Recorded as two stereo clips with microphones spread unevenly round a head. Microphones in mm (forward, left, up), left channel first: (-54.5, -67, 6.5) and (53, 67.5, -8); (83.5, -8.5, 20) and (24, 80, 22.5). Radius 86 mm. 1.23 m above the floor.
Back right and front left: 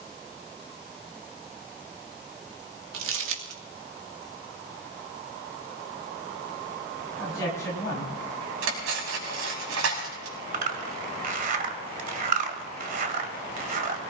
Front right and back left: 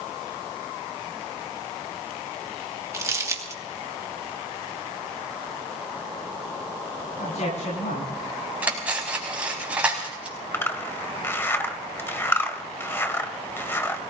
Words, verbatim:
Check siya naman.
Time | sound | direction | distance
2.9 | crumpling | 65° left | 2.5 m
7.2 | a man speaking | 55° right | 9.5 m
8.6 | cutlery clinking | 45° left | 5 m
10.5 | a zipper | 10° left | 1.9 m